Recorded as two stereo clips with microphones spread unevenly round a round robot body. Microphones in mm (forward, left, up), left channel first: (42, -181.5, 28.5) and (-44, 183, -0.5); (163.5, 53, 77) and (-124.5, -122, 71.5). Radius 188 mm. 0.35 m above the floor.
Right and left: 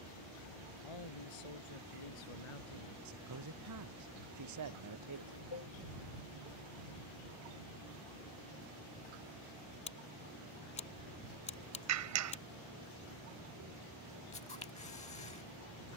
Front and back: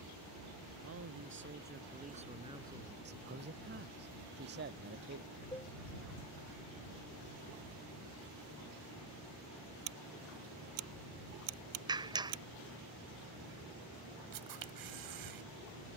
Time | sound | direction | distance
0.8 | a man speaking | 100° right | ?
3.0 | a man speaking | 150° left | ?
5.5 | a cowbell | 50° right | ?
9.9 | scissors | 150° right | ?
11.9 | a clap | 135° left | ?
14.3 | a camera shutter | 150° right | ?